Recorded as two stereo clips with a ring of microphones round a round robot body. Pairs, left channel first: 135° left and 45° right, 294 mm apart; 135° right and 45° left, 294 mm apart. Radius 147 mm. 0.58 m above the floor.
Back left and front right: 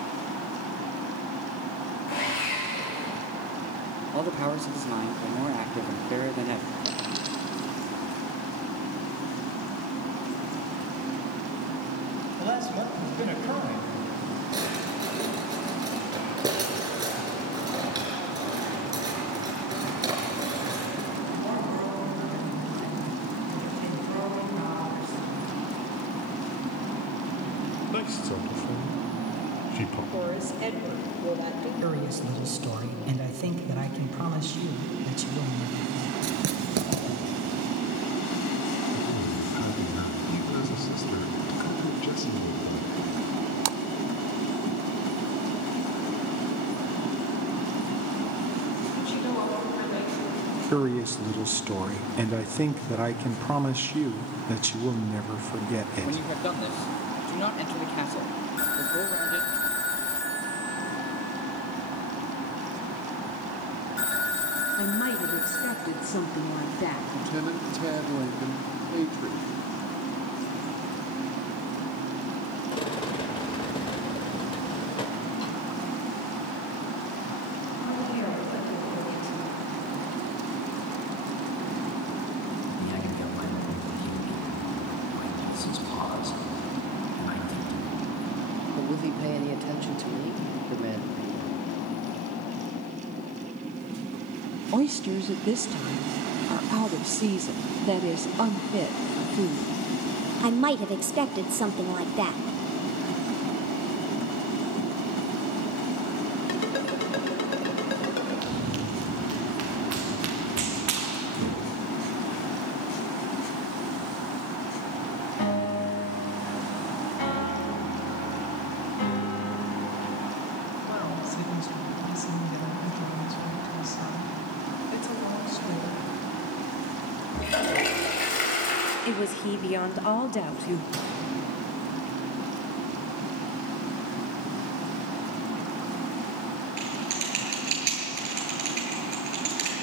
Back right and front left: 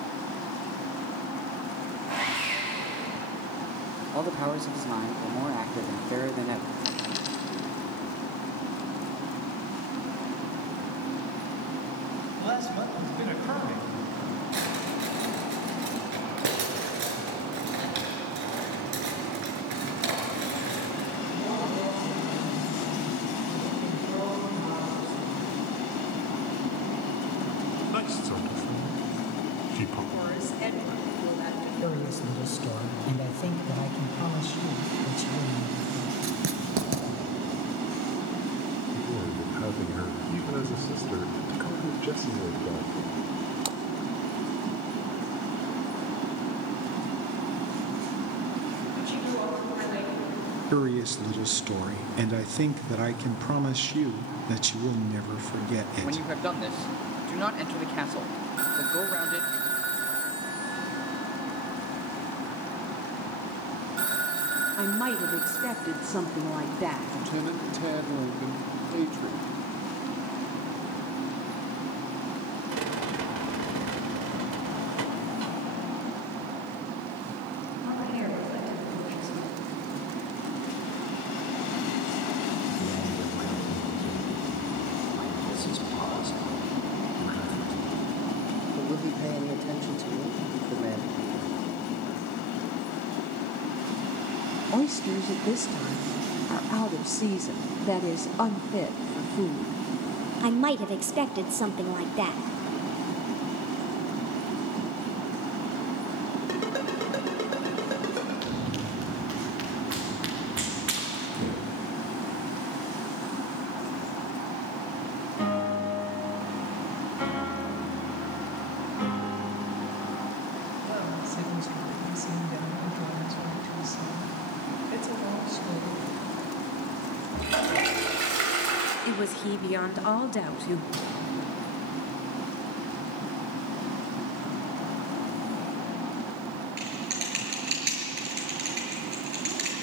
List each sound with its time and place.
2.1 s sawing: 75° left, 10 m
4.1 s a man speaking: 15° right, 0.9 m
6.8 s a dropped coin: 120° right, 2.0 m
12.4 s a man speaking: 20° left, 3.5 m
14.5 s a drawer: 30° left, 5.5 m
21.3 s a man speaking: 30° right, 8 m
27.9 s a man speaking: 165° right, 1.8 m
30.1 s a woman speaking: 115° right, 2.5 m
31.8 s a man speaking: 65° right, 2.5 m
36.2 s writing: straight ahead, 3 m
38.9 s a man speaking: 125° left, 2.5 m
43.6 s a splash: 25° right, 0.5 m
49.0 s a woman speaking: 105° left, 4 m
50.7 s a man speaking: 35° left, 0.8 m
56.0 s a man speaking: 130° left, 0.8 m
58.6 s a phone ringing: 80° left, 3.5 m
64.7 s a woman speaking: 130° left, 0.9 m
67.1 s a man speaking: 10° left, 1.0 m
72.7 s a rattle: 60° left, 1.8 m
77.8 s a woman speaking: 90° left, 7.5 m
82.7 s a man speaking: 150° left, 5 m
88.8 s a man speaking: 20° right, 1.2 m
94.7 s a woman speaking: 70° right, 0.7 m
100.4 s a woman speaking: 5° left, 0.6 m
106.5 s a ringtone: 125° left, 3.5 m
108.4 s running footsteps: straight ahead, 5 m; by 111.6 s 15° right, 2 m
115.4 s a piano: 130° left, 4 m
120.8 s a woman speaking: 105° left, 3.5 m
127.3 s a toilet flushing: 75° left, 4 m
129.1 s a woman speaking: 170° right, 0.8 m
130.9 s a microwave: 10° left, 7 m
136.8 s typing on a keyboard: 10° right, 6.5 m